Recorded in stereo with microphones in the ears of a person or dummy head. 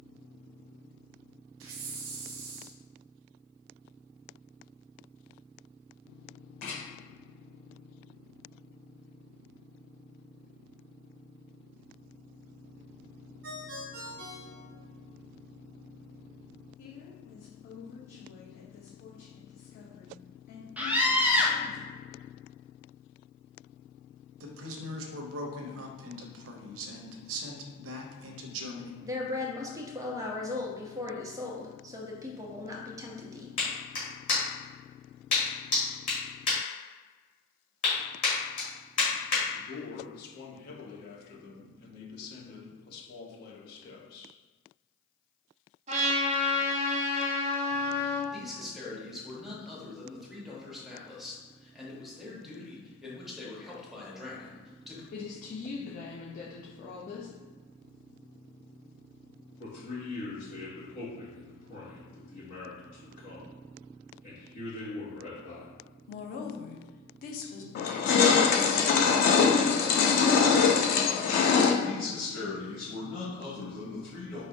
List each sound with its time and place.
1.6 s a hiss: 75° right (ahead or behind), 0.6 m
6.6 s writing: 50° left (ahead or behind), 1.9 m
13.4 s a ringtone: 60° right (ahead or behind), 1.2 m
16.8 s a woman speaking: 55° left (ahead or behind), 0.8 m
20.8 s a scream: 10° right (ahead or behind), 0.9 m
24.4 s a man speaking: 70° right (ahead or behind), 0.6 m
29.0 s a woman speaking: 20° right (ahead or behind), 0.7 m
33.6 s a clap: 45° left (ahead or behind), 1.8 m
39.5 s a man speaking: 55° left (ahead or behind), 1.2 m
45.9 s a trumpet: 40° right (ahead or behind), 1.1 m
48.3 s a man speaking: centre (ahead or behind), 1.2 m
55.1 s a woman speaking: 45° left (ahead or behind), 0.7 m
59.6 s a man speaking: 60° left (ahead or behind), 1.8 m
66.1 s a woman speaking: 50° left (ahead or behind), 0.7 m
67.8 s crushing: 55° left (ahead or behind), 0.6 m
71.8 s a man speaking: 30° left (ahead or behind), 1.2 m